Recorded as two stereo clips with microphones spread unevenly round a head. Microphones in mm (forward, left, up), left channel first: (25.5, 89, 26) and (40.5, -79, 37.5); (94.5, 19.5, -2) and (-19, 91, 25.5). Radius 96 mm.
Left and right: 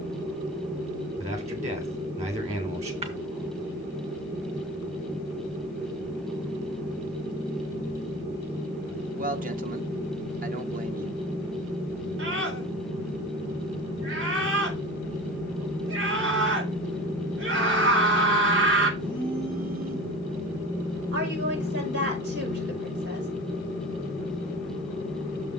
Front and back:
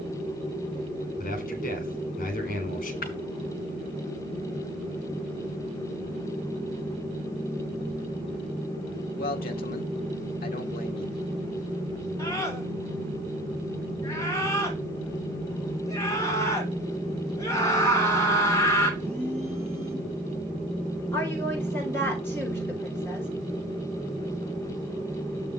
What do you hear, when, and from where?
1.2 s a man speaking: 35° right, 3 m
3.0 s breaking glass: 30° right, 3 m
9.2 s a man speaking: 45° right, 1.4 m
12.2 s a scream: 105° right, 4.5 m
19.0 s a phone buzzing: 130° right, 5.5 m
21.1 s a woman speaking: 115° right, 6 m